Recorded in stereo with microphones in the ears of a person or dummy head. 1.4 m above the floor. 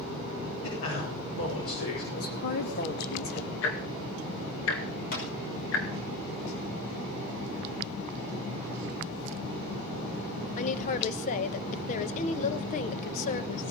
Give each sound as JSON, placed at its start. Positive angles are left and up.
{"t": 0.6, "sound": "a man speaking", "side_deg": 65, "distance_m": 6.0}
{"t": 2.2, "sound": "a woman speaking", "side_deg": 55, "distance_m": 2.5}
{"t": 3.6, "sound": "ticking", "side_deg": 65, "distance_m": 2.0}
{"t": 5.1, "sound": "a clap", "side_deg": 55, "distance_m": 5.5}
{"t": 10.6, "sound": "a woman speaking", "side_deg": 50, "distance_m": 1.0}